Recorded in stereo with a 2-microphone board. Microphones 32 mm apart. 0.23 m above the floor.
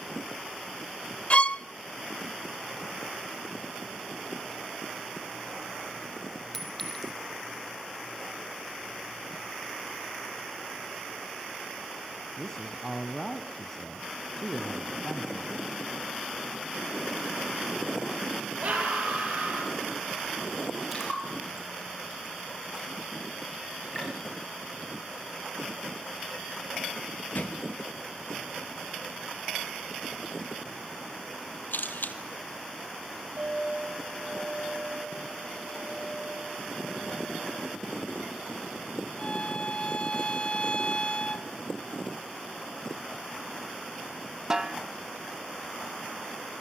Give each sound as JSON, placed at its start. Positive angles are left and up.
{"t": 1.3, "sound": "a violin", "side_deg": 40, "distance_m": 0.5}
{"t": 6.5, "sound": "a clink", "side_deg": 5, "distance_m": 2.5}
{"t": 12.4, "sound": "a man speaking", "side_deg": 10, "distance_m": 1.7}
{"t": 18.6, "sound": "a scream", "side_deg": -55, "distance_m": 7.0}
{"t": 20.9, "sound": "a splash", "side_deg": -5, "distance_m": 10.0}
{"t": 27.4, "sound": "a thud", "side_deg": 65, "distance_m": 3.0}
{"t": 31.7, "sound": "a camera shutter", "side_deg": 80, "distance_m": 2.0}
{"t": 33.4, "sound": "a clink", "side_deg": -60, "distance_m": 9.5}
{"t": 39.2, "sound": "a violin", "side_deg": 40, "distance_m": 1.9}
{"t": 44.5, "sound": "a snare drum", "side_deg": -20, "distance_m": 1.7}